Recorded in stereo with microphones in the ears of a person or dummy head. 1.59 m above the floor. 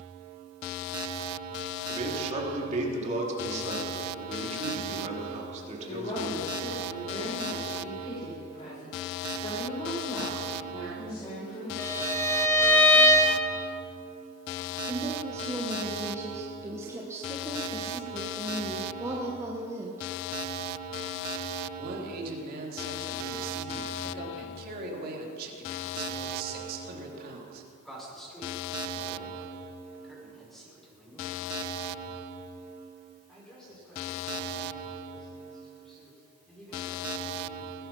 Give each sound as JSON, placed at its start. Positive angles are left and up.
{"t": 1.9, "sound": "a man speaking", "side_deg": -40, "distance_m": 4.0}
{"t": 5.8, "sound": "a woman speaking", "side_deg": 30, "distance_m": 7.0}
{"t": 11.8, "sound": "a violin", "side_deg": 15, "distance_m": 2.5}
{"t": 14.9, "sound": "a woman speaking", "side_deg": -15, "distance_m": 1.5}
{"t": 21.8, "sound": "a man speaking", "side_deg": -55, "distance_m": 3.5}
{"t": 27.9, "sound": "a man speaking", "side_deg": 0, "distance_m": 5.5}
{"t": 33.3, "sound": "a man speaking", "side_deg": 5, "distance_m": 4.5}